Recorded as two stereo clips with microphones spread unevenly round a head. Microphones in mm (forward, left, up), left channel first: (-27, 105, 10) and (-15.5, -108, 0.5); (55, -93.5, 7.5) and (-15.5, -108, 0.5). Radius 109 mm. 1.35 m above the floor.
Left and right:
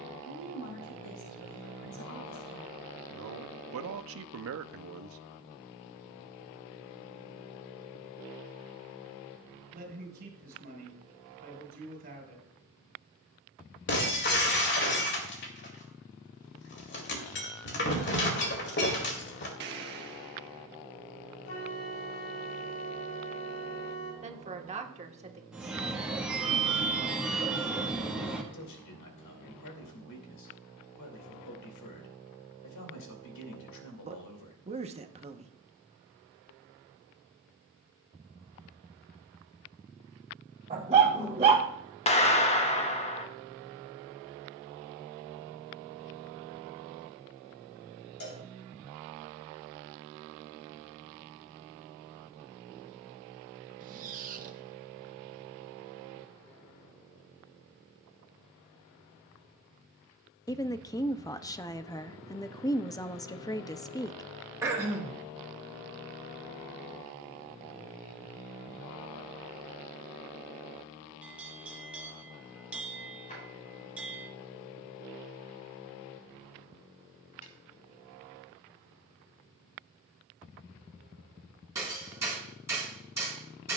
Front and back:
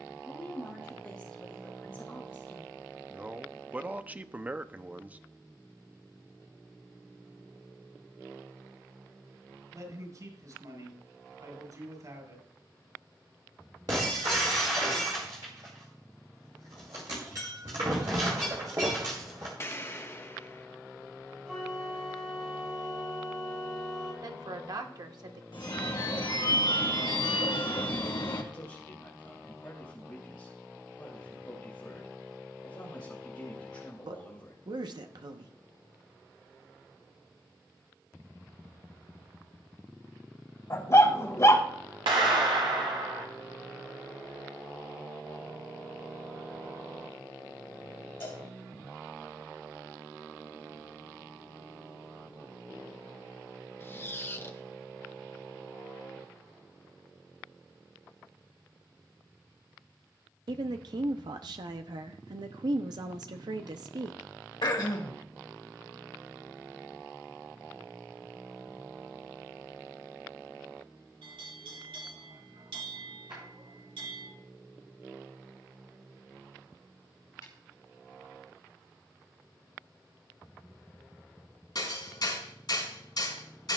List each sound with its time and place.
0.2 s a woman speaking: 115° left, 6.5 m; by 2.7 s 85° left, 7.5 m
3.1 s a man speaking: 100° right, 0.8 m
9.7 s a man speaking: 135° right, 4.5 m
13.9 s breaking glass: 125° left, 2.5 m
19.6 s an explosion: 40° right, 1.5 m
21.4 s a flute: 115° left, 3.5 m
24.2 s a woman speaking: 145° right, 1.5 m
25.5 s a phone ringing: straight ahead, 1.4 m
28.5 s a man speaking: 85° left, 2.5 m
34.0 s a man speaking: 150° right, 1.1 m
40.7 s a dog barking: 25° right, 2.5 m
42.1 s a clap: 150° left, 1.2 m
48.2 s a cowbell: 65° left, 3 m
53.8 s a squeak: 35° right, 0.8 m
60.5 s a woman speaking: 170° left, 0.6 m
64.6 s throat clearing: 10° right, 1.6 m
71.2 s a bell: 170° right, 1.6 m
73.3 s a drawer: 150° left, 6.5 m
77.4 s a snare drum: 40° left, 2 m
81.8 s hammering: 5° right, 4 m